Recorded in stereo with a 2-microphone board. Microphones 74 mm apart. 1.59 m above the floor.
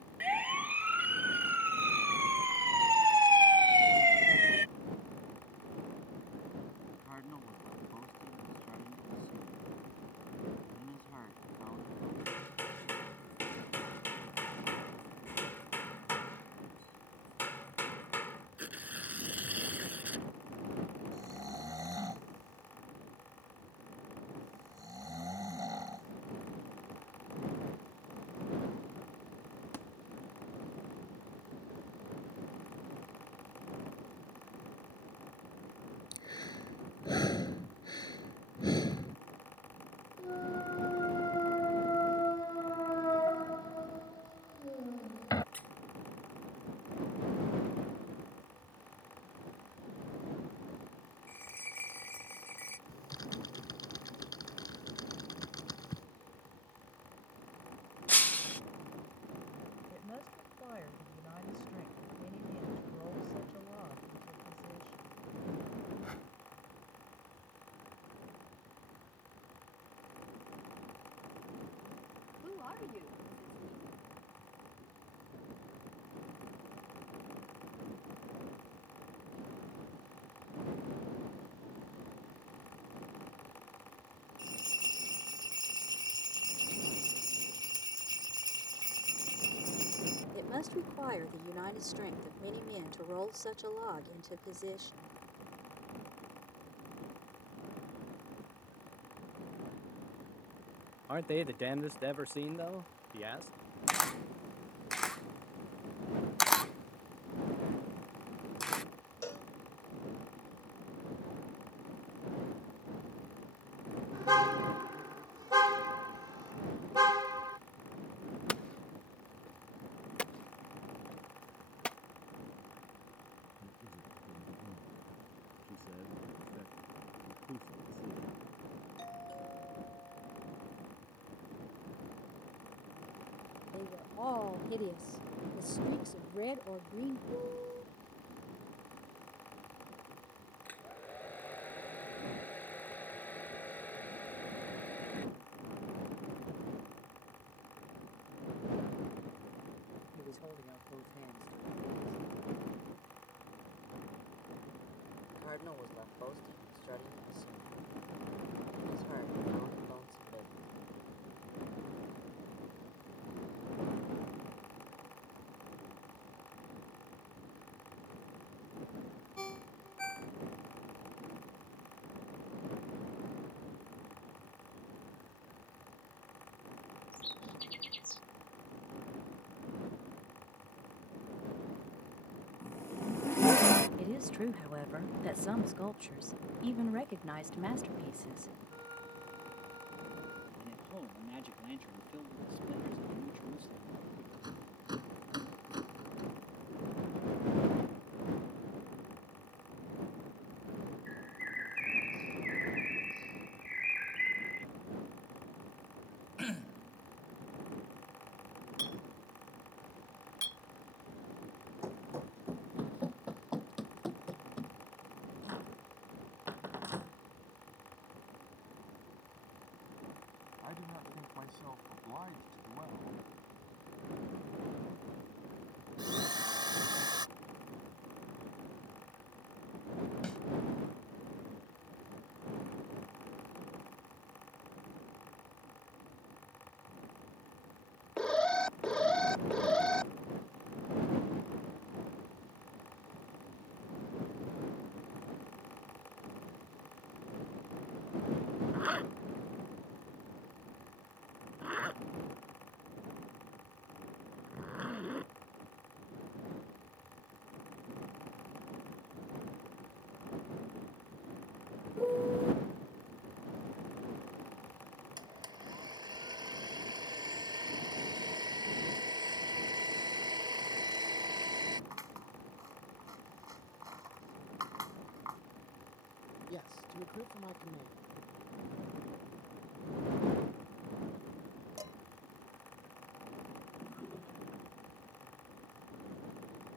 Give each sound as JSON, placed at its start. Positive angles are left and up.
{"t": 0.2, "sound": "a siren", "side_deg": -25}
{"t": 6.9, "sound": "a man speaking", "side_deg": 20}
{"t": 12.2, "sound": "hammering", "side_deg": 30}
{"t": 18.6, "sound": "tearing paper", "side_deg": -25}
{"t": 21.1, "sound": "snoring", "side_deg": -55}
{"t": 29.7, "sound": "a thud", "side_deg": 35}
{"t": 36.1, "sound": "breathing", "side_deg": 75}
{"t": 40.2, "sound": "a clunk", "side_deg": 60}
{"t": 45.5, "sound": "a squeak", "side_deg": 20}
{"t": 51.3, "sound": "a bell", "side_deg": 30}
{"t": 52.9, "sound": "typing on a keyboard", "side_deg": 65}
{"t": 58.1, "sound": "breaking glass", "side_deg": 25}
{"t": 59.9, "sound": "a woman speaking", "side_deg": 5}
{"t": 66.0, "sound": "a whoosh", "side_deg": 10}
{"t": 72.4, "sound": "a woman speaking", "side_deg": 15}
{"t": 84.4, "sound": "a bell", "side_deg": -70}
{"t": 90.3, "sound": "a woman speaking", "side_deg": -65}
{"t": 101.1, "sound": "a man speaking", "side_deg": -35}
{"t": 103.9, "sound": "a camera shutter", "side_deg": 5}
{"t": 109.2, "sound": "a cowbell", "side_deg": 40}
{"t": 114.1, "sound": "a car horn", "side_deg": -65}
{"t": 118.5, "sound": "hammering", "side_deg": 20}
{"t": 123.6, "sound": "a man speaking", "side_deg": -35}
{"t": 129.0, "sound": "a doorbell", "side_deg": 85}
{"t": 133.7, "sound": "a woman speaking", "side_deg": 75}
{"t": 137.3, "sound": "a piano", "side_deg": -65}
{"t": 140.7, "sound": "a hair dryer", "side_deg": 25}
{"t": 150.1, "sound": "a man speaking", "side_deg": 45}
{"t": 155.3, "sound": "a man speaking", "side_deg": 85}
{"t": 169.4, "sound": "a ringtone", "side_deg": 15}
{"t": 177.1, "sound": "a bird", "side_deg": 20}
{"t": 182.6, "sound": "a zipper", "side_deg": 35}
{"t": 184.0, "sound": "a woman speaking", "side_deg": -15}
{"t": 188.7, "sound": "a flute", "side_deg": -80}
{"t": 190.6, "sound": "a man speaking", "side_deg": -20}
{"t": 194.3, "sound": "a rattle", "side_deg": -85}
{"t": 201.1, "sound": "a bird", "side_deg": 5}
{"t": 206.4, "sound": "throat clearing", "side_deg": 0}
{"t": 208.8, "sound": "a clink", "side_deg": -60}
{"t": 211.8, "sound": "running footsteps", "side_deg": -40}
{"t": 215.4, "sound": "a cupboard door", "side_deg": -30}
{"t": 220.6, "sound": "a man speaking", "side_deg": -85}
{"t": 226.0, "sound": "a drill", "side_deg": -80}
{"t": 230.2, "sound": "a snare drum", "side_deg": 15}
{"t": 238.2, "sound": "an alarm", "side_deg": 10}
{"t": 248.7, "sound": "a zipper", "side_deg": -20}
{"t": 262.0, "sound": "a piano", "side_deg": -20}
{"t": 265.2, "sound": "a blender", "side_deg": -80}
{"t": 271.9, "sound": "scissors", "side_deg": -50}
{"t": 276.5, "sound": "a man speaking", "side_deg": 75}
{"t": 281.8, "sound": "dishes clattering", "side_deg": -55}
{"t": 283.8, "sound": "a drawer", "side_deg": 30}